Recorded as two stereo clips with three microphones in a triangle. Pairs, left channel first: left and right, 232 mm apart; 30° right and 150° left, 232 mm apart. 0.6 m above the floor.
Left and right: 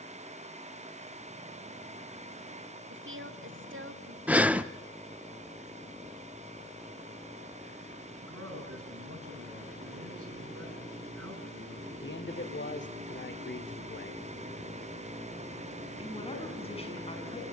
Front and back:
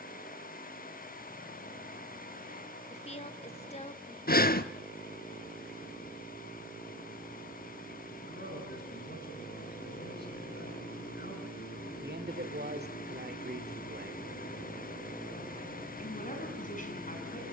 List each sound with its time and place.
2.9 s a woman speaking: 90° right, 1.9 m
4.3 s breathing: 10° right, 1.0 m
8.2 s a man speaking: 75° right, 8.5 m
12.0 s a man speaking: 115° left, 2 m
16.0 s a woman speaking: 25° left, 6 m